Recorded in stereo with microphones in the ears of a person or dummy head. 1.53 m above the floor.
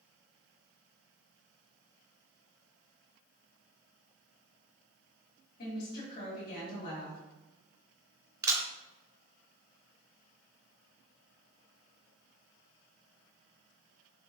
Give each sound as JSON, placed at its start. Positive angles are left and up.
{"t": 5.6, "sound": "a woman speaking", "side_deg": 50, "distance_m": 1.7}
{"t": 8.4, "sound": "a camera shutter", "side_deg": -10, "distance_m": 0.6}